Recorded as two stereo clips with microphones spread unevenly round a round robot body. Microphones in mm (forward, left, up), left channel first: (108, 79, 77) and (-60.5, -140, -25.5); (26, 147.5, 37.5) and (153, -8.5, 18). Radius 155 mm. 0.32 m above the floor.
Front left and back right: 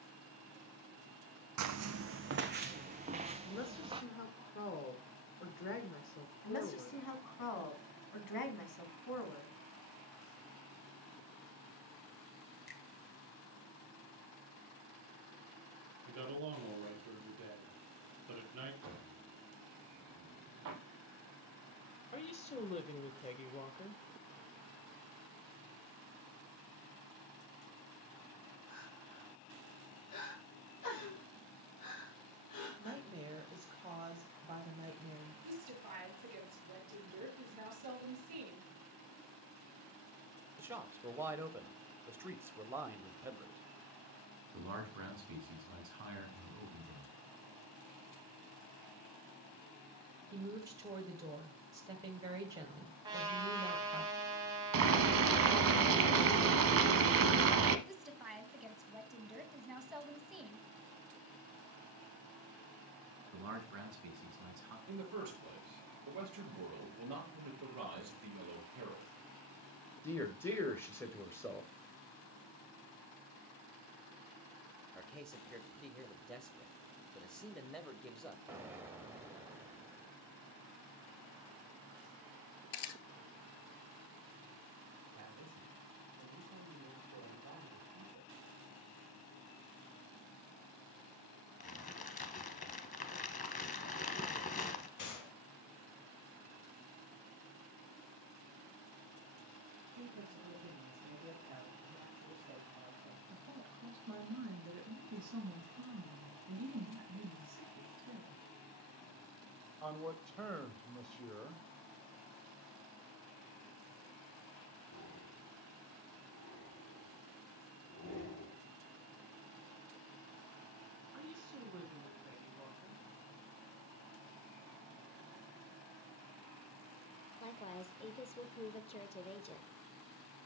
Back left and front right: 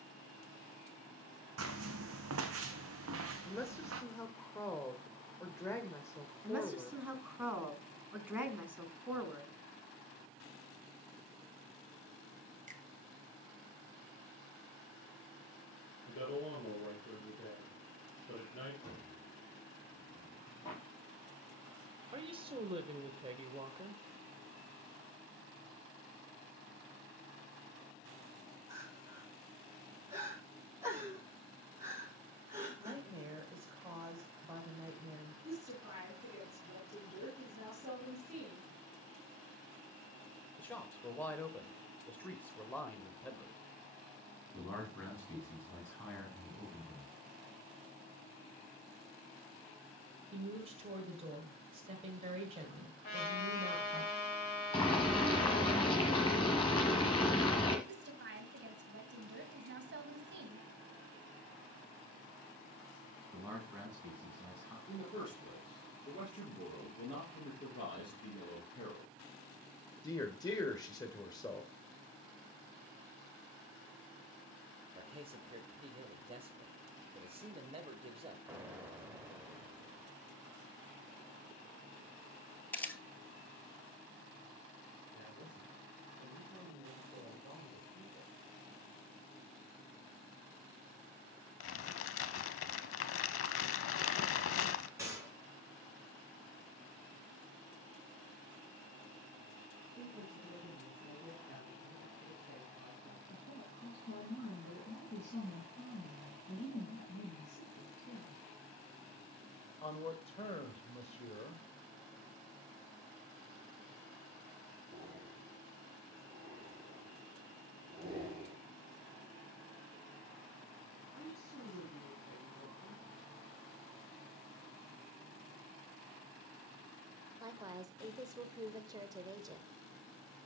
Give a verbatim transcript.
I must have somehow crawled or dragged myself forward. I must have somehow crawled or dragged myself forward. You got a lawnmower right there in the bed. But at night... Are you still living with Peggy Walker? Nightmare is caused by the nightmare. He's surprised that Eric's rented dirt is now seldom seen. The shops were wide open. The streets were lined with peddlers. The large brown species hunts higher in the open day. He moved toward the door, stepping very gently, for he knew not how. This defiance against rented dirt is now seldom seen. The large brown species hunts high. In the first place, the Western world will not permit the rise of the yellow peril. Dear, dear, she said to herself. Our case appeared pretty nearly desperate, but Asinda never gives up. Now listen, can you tell me what's going on in the future? People to live in this area apparently up to the state highway. The thought crossed my mind that it might be somewhere fine, and even that made me sick with terror. On what terms, monsieur? Are you still living with Peggy Walker? Likewise, Athos will prove a curative agent.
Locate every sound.
1.6 s footsteps: 95° right, 0.8 m; by 4.0 s 50° right, 1.8 m
3.5 s a woman speaking: 60° left, 1.1 m
6.4 s a woman speaking: 30° left, 2.5 m
12.7 s a finger snap: 15° right, 1.8 m
16.1 s a man speaking: 155° right, 5 m
18.8 s a drawer: 150° right, 4 m
22.1 s a woman speaking: 30° right, 1.0 m
28.7 s crying: 25° left, 5 m
32.8 s a woman speaking: 110° right, 1.7 m
35.4 s a woman speaking: 130° right, 6.5 m
40.6 s a man speaking: 145° right, 0.9 m
44.5 s a man speaking: 150° right, 3.5 m
50.3 s a woman speaking: 85° right, 1.9 m
53.0 s a trumpet: 175° left, 2.5 m
54.7 s boiling: 155° right, 1.1 m
57.9 s a woman speaking: 50° right, 1.8 m
63.3 s a man speaking: 130° right, 3.5 m
64.9 s a man speaking: 155° right, 5 m
70.0 s a man speaking: straight behind, 1.1 m
74.9 s a man speaking: 65° right, 1.0 m
78.5 s an explosion: 110° right, 1.3 m
82.7 s a camera shutter: 50° left, 1.4 m
85.1 s a woman speaking: 145° right, 6.5 m
91.6 s crumpling: 120° left, 0.6 m
95.0 s a gunshot: 25° left, 4.5 m
99.9 s a man speaking: 145° right, 5 m
103.3 s a woman speaking: 165° right, 4 m
109.8 s a man speaking: 175° left, 1.3 m
114.9 s breathing: 15° left, 4.5 m
121.1 s a woman speaking: 125° right, 4 m
127.4 s a woman speaking: 40° right, 0.9 m